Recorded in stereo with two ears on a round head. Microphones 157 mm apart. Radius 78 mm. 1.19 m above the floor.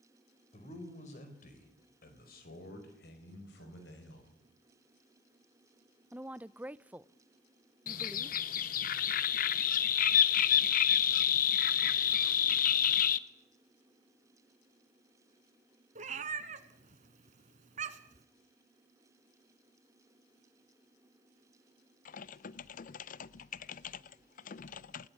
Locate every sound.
0.5 s a man speaking: 40° left (ahead or behind), 5 m; by 4.3 s 75° left (ahead or behind), 6 m
6.1 s a woman speaking: 10° right (ahead or behind), 0.6 m
7.9 s a bird: 50° left (ahead or behind), 0.9 m
15.9 s a cat meowing: 45° right (ahead or behind), 1.5 m
22.1 s typing on a keyboard: 50° left (ahead or behind), 0.5 m